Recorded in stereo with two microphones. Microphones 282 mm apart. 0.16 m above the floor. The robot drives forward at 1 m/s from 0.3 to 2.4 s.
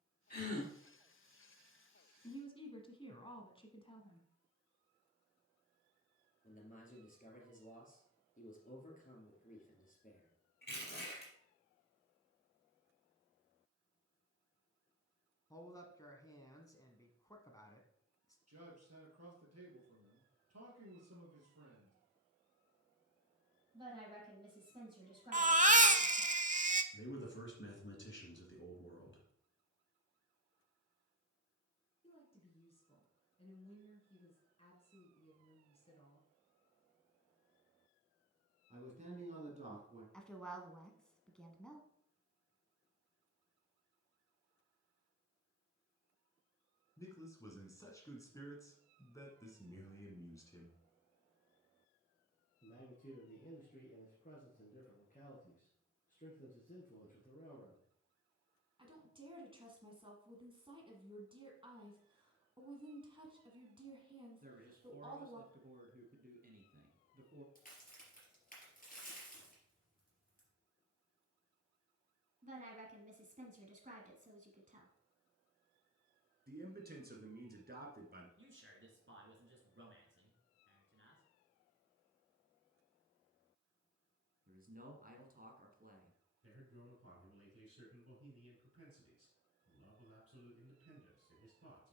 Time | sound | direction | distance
0.3 | a gasp | 35° left (ahead or behind) | 1.9 m
2.2 | a woman speaking | 20° left (ahead or behind) | 1.1 m
6.4 | a man speaking | 30° left (ahead or behind) | 2.5 m
10.6 | crushing | 35° left (ahead or behind) | 4.5 m
15.5 | a man speaking | 10° left (ahead or behind) | 1.1 m
18.5 | a man speaking | 65° right (ahead or behind) | 3 m
23.7 | a woman speaking | 15° right (ahead or behind) | 4.5 m
25.3 | a baby crying | 25° right (ahead or behind) | 0.5 m
26.9 | a man speaking | 45° left (ahead or behind) | 2 m
32.0 | a woman speaking | 20° left (ahead or behind) | 2.5 m
38.7 | a man speaking | 25° right (ahead or behind) | 2 m
40.1 | a woman speaking | 5° left (ahead or behind) | 1.1 m
47.0 | a man speaking | 10° left (ahead or behind) | 1.6 m
52.6 | a man speaking | 30° left (ahead or behind) | 2 m
58.8 | a woman speaking | 20° right (ahead or behind) | 1.7 m
64.4 | a man speaking | 30° right (ahead or behind) | 1.2 m
67.5 | a crack | 30° left (ahead or behind) | 3.5 m
72.4 | a woman speaking | 25° right (ahead or behind) | 1.1 m
76.5 | a man speaking | 35° right (ahead or behind) | 1.6 m
78.4 | a man speaking | 45° right (ahead or behind) | 2.5 m
84.5 | a man speaking | 30° right (ahead or behind) | 1.4 m
86.4 | a man speaking | 55° right (ahead or behind) | 4.5 m